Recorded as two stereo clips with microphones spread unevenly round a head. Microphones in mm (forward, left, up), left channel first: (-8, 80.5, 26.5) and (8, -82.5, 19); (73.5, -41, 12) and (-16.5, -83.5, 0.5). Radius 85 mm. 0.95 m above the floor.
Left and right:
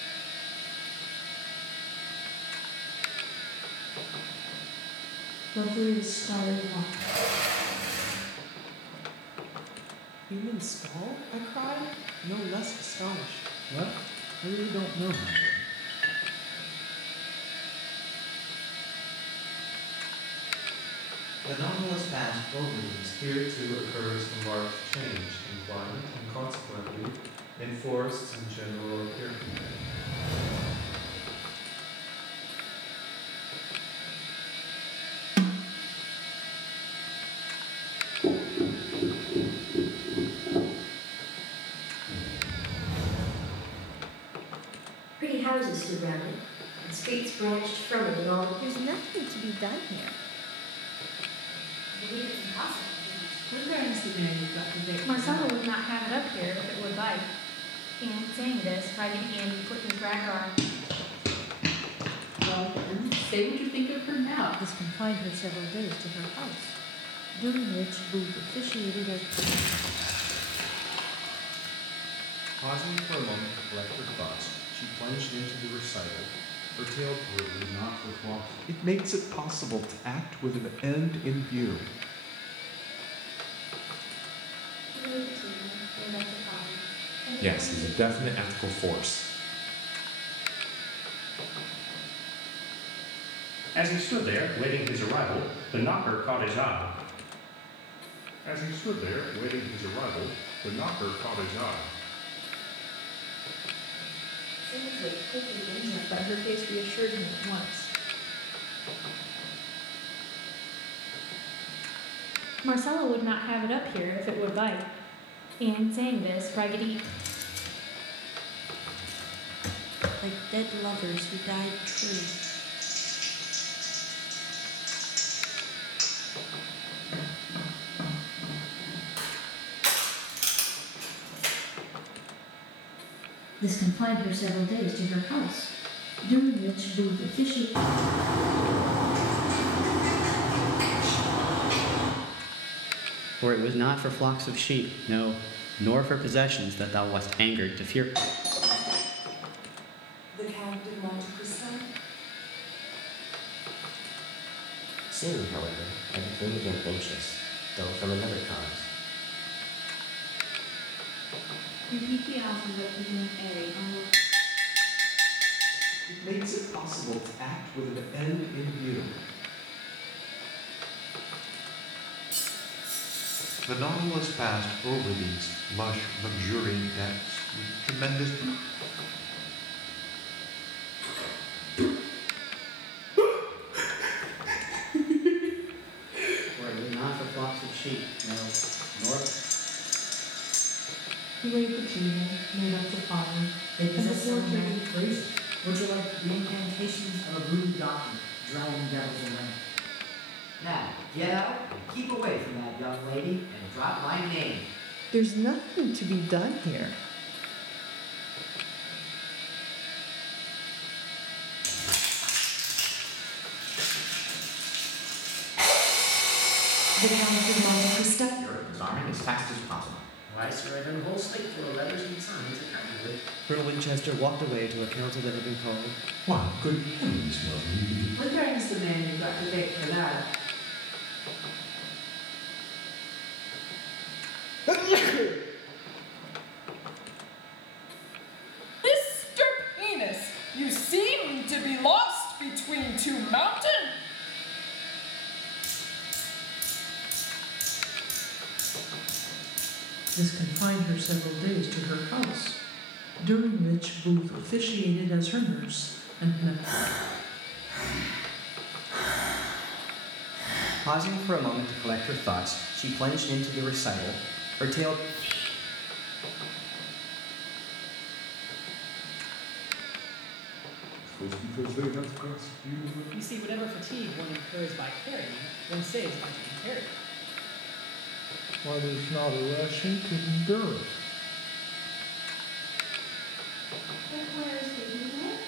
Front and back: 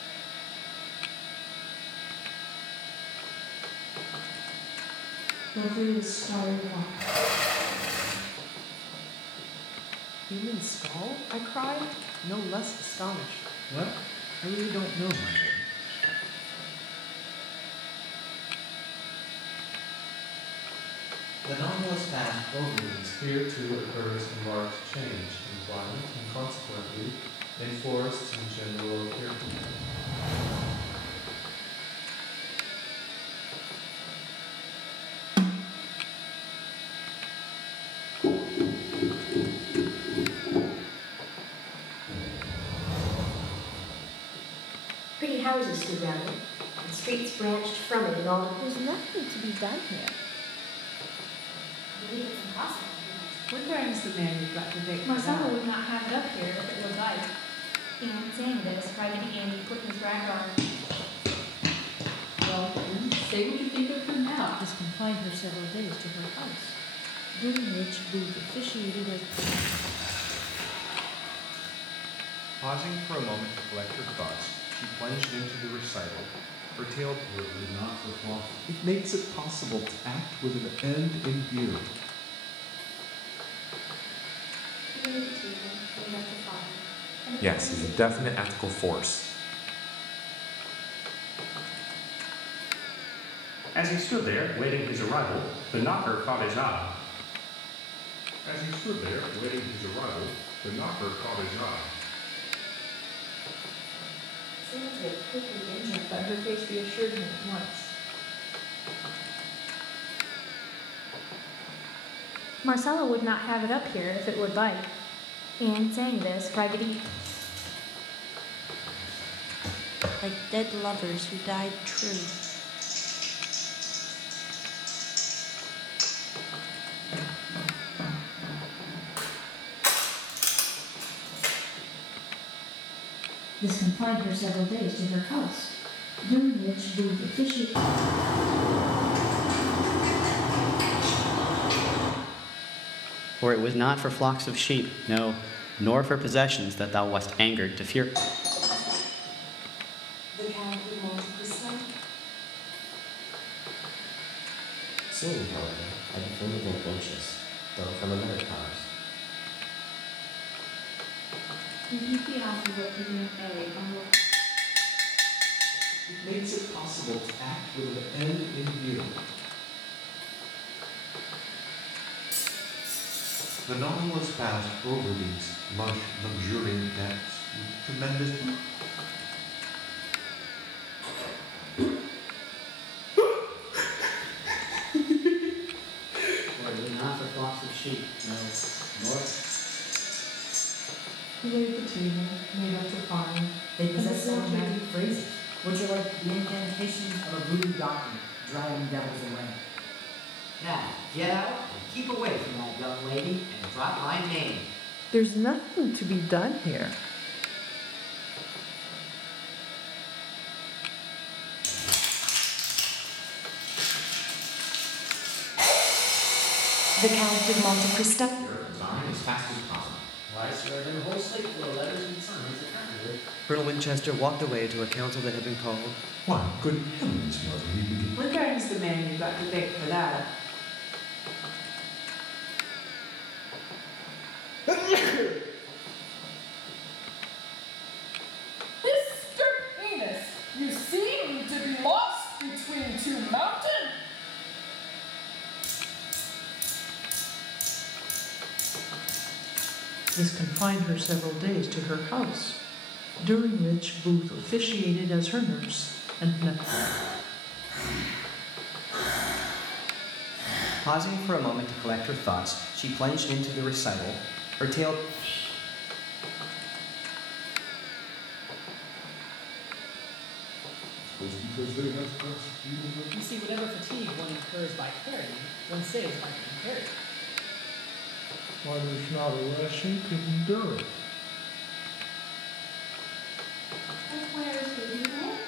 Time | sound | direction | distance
5.5 | a woman speaking | 35° left | 1.1 m
7.0 | a sliding door | 45° right | 1.0 m
10.3 | a woman speaking | 50° right | 0.8 m
13.7 | a man speaking | 60° right | 0.6 m
15.1 | a clink | 175° left | 0.6 m
21.5 | a man speaking | 5° right | 3 m
23.2 | a man speaking | straight ahead | 3 m
29.4 | a whoosh | 65° right | 3 m
35.4 | a snare drum | 125° right | 0.6 m
38.2 | tapping | 5° right | 2.5 m
42.1 | a whoosh | 30° right | 2.5 m
45.2 | a woman speaking | 55° right | 2.5 m
48.6 | a woman speaking | 120° right | 0.5 m
51.9 | a woman speaking | 10° right | 3.5 m
53.5 | a woman speaking | 80° right | 1.2 m
55.0 | a woman speaking | 10° left | 1.2 m
60.6 | running footsteps | 70° left | 1.1 m
62.4 | a woman speaking | 60° left | 1.4 m
64.6 | a woman speaking | 20° left | 0.7 m
69.3 | crumpling | 100° left | 0.7 m
72.6 | a man speaking | 95° right | 1.0 m
77.3 | a man speaking | 145° right | 1.9 m
78.7 | a man speaking | 160° right | 0.5 m
85.0 | a woman speaking | 40° right | 2.5 m
87.4 | a man speaking | 45° right | 0.8 m
93.8 | a man speaking | 30° right | 1.8 m
98.5 | a man speaking | 40° left | 0.8 m
104.6 | a woman speaking | straight ahead | 3 m
106.1 | a woman speaking | 120° left | 0.8 m
112.6 | a woman speaking | 35° right | 0.7 m
117.0 | a drawer | 110° left | 0.5 m
120.2 | a woman speaking | 60° right | 0.6 m
121.9 | typing on a keyboard | 5° left | 2.5 m
127.0 | tapping | 55° left | 1.0 m
129.2 | crushing | 40° right | 1.5 m
133.6 | a woman speaking | 95° left | 1.5 m
137.8 | a bird | 10° right | 1.4 m
143.4 | a man speaking | 65° right | 0.5 m
148.2 | a doorbell | 10° right | 0.8 m
150.3 | a woman speaking | straight ahead | 2.5 m
155.1 | a man speaking | straight ahead | 1.1 m
161.9 | a woman speaking | 65° left | 1.5 m
164.1 | a bell | 40° right | 1.1 m
166.1 | a man speaking | 5° right | 1.9 m
172.3 | cutlery clinking | 100° right | 1.7 m
173.7 | a man speaking | straight behind | 0.9 m
178.4 | a toilet flushing | 60° left | 1.9 m
183.2 | a giggle | 20° right | 1.2 m
186.6 | a man speaking | 155° right | 1.3 m
188.2 | cutlery clinking | 100° left | 1.0 m
191.4 | a woman speaking | 15° left | 1.3 m
193.8 | a man speaking | 85° right | 1.3 m
200.6 | a man speaking | 60° right | 3.5 m
205.1 | a woman speaking | 50° right | 0.5 m
211.6 | crumpling | 10° right | 1.3 m
215.6 | a drill | 5° right | 3.5 m
217.0 | a woman speaking | 70° right | 1.0 m
218.4 | a man speaking | 160° right | 1.2 m
220.3 | a man speaking | 80° left | 1.8 m
223.5 | a man speaking | 70° right | 0.6 m
226.3 | a man speaking | 30° right | 1.3 m
228.2 | a woman speaking | 75° right | 2.5 m
234.7 | a sneeze | 40° left | 0.7 m
238.8 | a shout | 150° left | 0.6 m
245.6 | dripping | 115° right | 1.5 m
250.2 | a woman speaking | 75° right | 1.0 m
256.6 | a gasp | 10° right | 2.5 m
260.9 | a man speaking | 25° right | 0.8 m
265.1 | whispering | straight ahead | 2 m
271.0 | a man speaking | 25° left | 1.3 m
273.1 | a man speaking | 135° right | 0.9 m
278.6 | a man speaking | 30° left | 0.7 m
284.1 | a woman speaking | 75° right | 2.5 m